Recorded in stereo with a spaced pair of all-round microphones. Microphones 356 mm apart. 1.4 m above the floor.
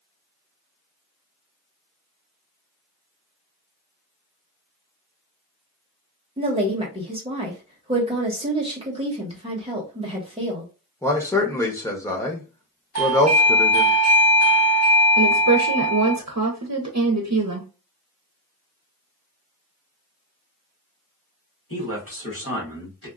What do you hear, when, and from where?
6.4 s a woman speaking: 15° right (ahead or behind), 1.2 m
11.0 s a man speaking: 10° left (ahead or behind), 0.9 m
12.9 s a doorbell: 45° right (ahead or behind), 0.7 m
15.2 s a woman speaking: 50° right (ahead or behind), 0.6 m
21.7 s a man speaking: 40° left (ahead or behind), 1.7 m